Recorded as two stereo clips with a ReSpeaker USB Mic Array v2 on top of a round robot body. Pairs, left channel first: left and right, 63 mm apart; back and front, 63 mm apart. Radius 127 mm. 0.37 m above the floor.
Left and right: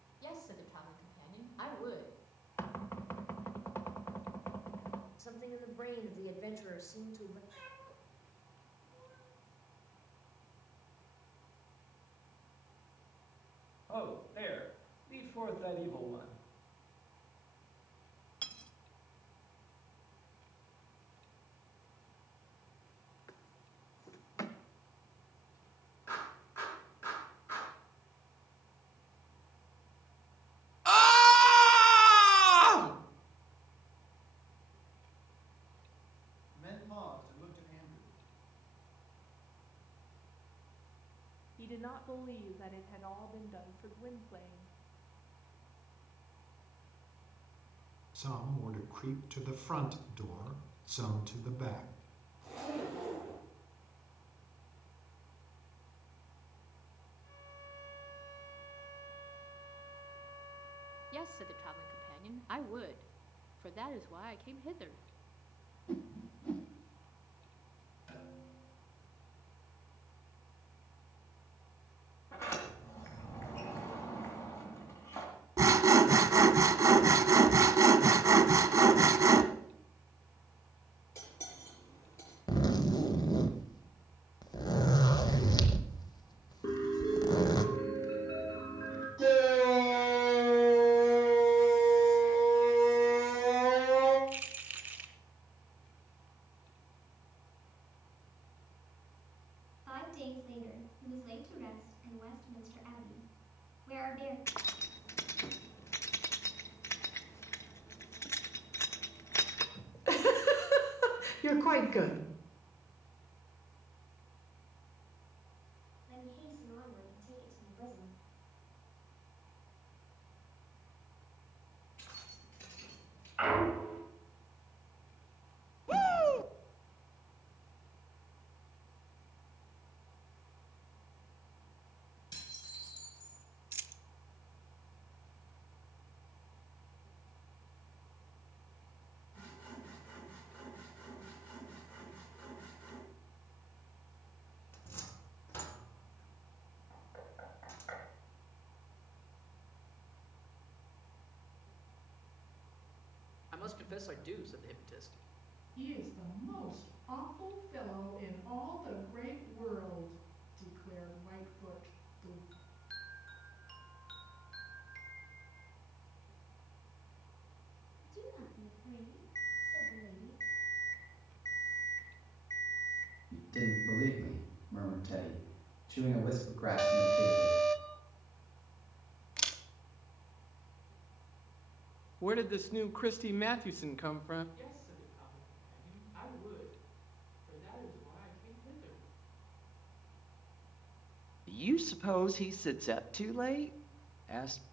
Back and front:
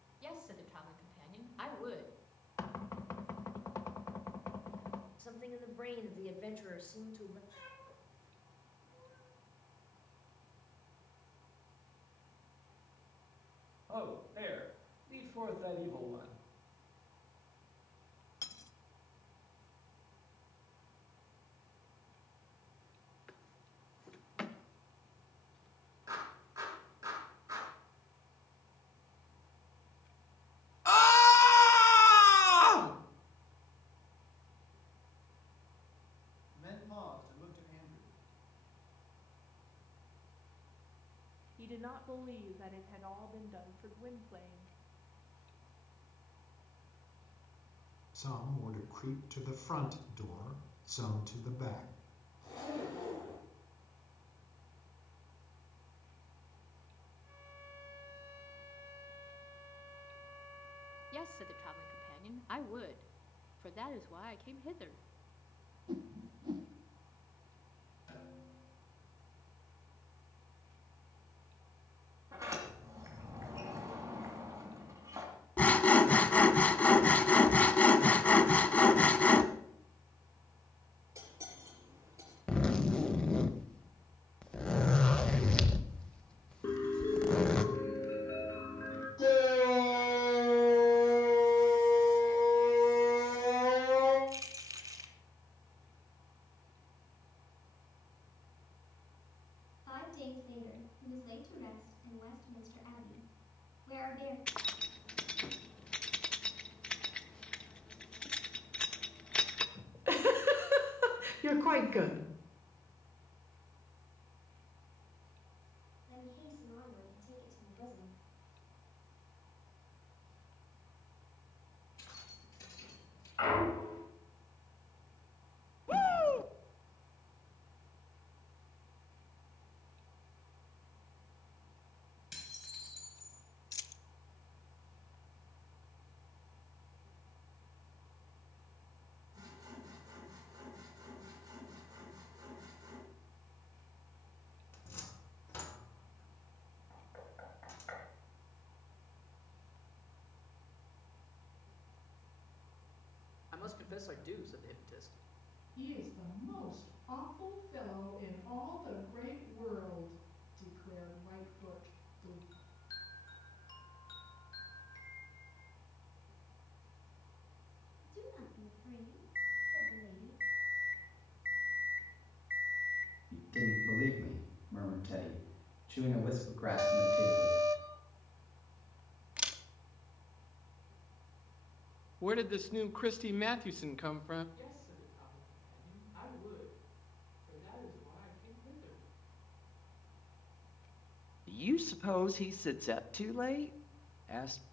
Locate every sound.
0.2 s a woman speaking: 75° left, 3.5 m; by 2.1 s 100° left, 3 m
2.6 s knocking: 140° left, 1.0 m
5.2 s a woman speaking: 120° left, 2.5 m
7.5 s a cat meowing: 175° right, 9.5 m
13.9 s a man speaking: 35° left, 3 m
18.4 s cutlery clinking: 160° left, 0.9 m
23.3 s a drawer: 105° left, 1.0 m
26.1 s a clap: 40° left, 5 m
30.9 s a scream: 165° left, 1.7 m
36.5 s a man speaking: 150° left, 5 m
41.6 s a woman speaking: 50° left, 1.2 m
48.1 s a man speaking: 165° right, 2.5 m
52.4 s a zipper: 175° right, 7.5 m
57.2 s a violin: 55° left, 2.5 m
61.1 s a woman speaking: 135° right, 0.8 m
65.9 s a whoosh: 20° left, 0.7 m
68.1 s a snare drum: 170° left, 5.5 m
72.3 s a sliding door: 40° left, 3 m
75.6 s sawing: 120° right, 1.0 m
81.2 s cutlery clinking: 45° left, 6 m
82.5 s a zipper: 105° left, 0.9 m
86.6 s a piano: 135° left, 2.5 m
89.2 s a shout: straight behind, 6 m
94.3 s keys jangling: 20° right, 1.4 m
99.9 s a woman speaking: 175° right, 6 m
104.5 s keys jangling: 110° left, 1.0 m
109.8 s a giggle: 50° left, 1.9 m
116.1 s a woman speaking: 170° left, 8.5 m
122.0 s keys jangling: 155° left, 7 m
123.4 s a clunk: 175° right, 3 m
125.9 s a shout: 160° left, 0.9 m
132.3 s dishes clattering: 90° left, 5 m
133.7 s a dropped coin: 145° right, 0.6 m
139.3 s sawing: 20° left, 5 m
144.7 s a cupboard door: 140° left, 2.5 m
146.9 s knocking: 135° left, 6 m
153.5 s a man speaking: 175° left, 2.5 m
155.8 s a woman speaking: straight behind, 8 m
162.5 s a chime: 170° left, 2.5 m
168.0 s a woman speaking: 125° left, 4.5 m
169.3 s an alarm clock: 65° left, 1.7 m
173.3 s a man speaking: 130° left, 5 m
176.8 s an alarm: 10° left, 0.9 m
179.4 s a camera shutter: 40° left, 1.2 m
182.2 s a man speaking: 120° left, 1.0 m
184.6 s a woman speaking: 165° left, 7.5 m
191.5 s a woman speaking: 145° left, 0.9 m